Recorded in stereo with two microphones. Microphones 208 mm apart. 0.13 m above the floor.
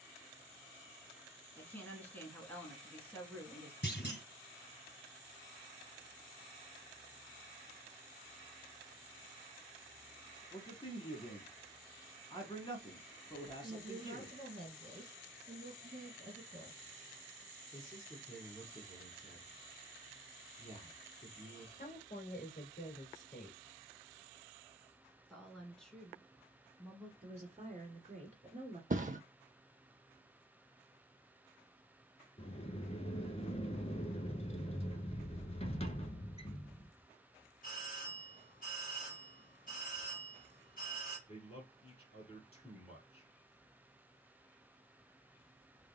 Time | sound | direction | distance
1.6 | a woman speaking | 10° left (ahead or behind) | 1.3 m
3.8 | a clunk | 50° left (ahead or behind) | 2.5 m
10.5 | a man speaking | 25° left (ahead or behind) | 1.2 m
13.6 | a woman speaking | 40° right (ahead or behind) | 2 m
17.7 | a man speaking | 30° left (ahead or behind) | 1.5 m
21.8 | a woman speaking | 45° left (ahead or behind) | 2.5 m
25.3 | a woman speaking | 5° left (ahead or behind) | 1.2 m
27.2 | a woman speaking | 30° right (ahead or behind) | 1.7 m
28.9 | a thud | 40° right (ahead or behind) | 0.5 m
32.4 | a sliding door | 30° left (ahead or behind) | 0.5 m
37.6 | a doorbell | 40° left (ahead or behind) | 2.5 m
41.3 | a man speaking | 30° left (ahead or behind) | 1.4 m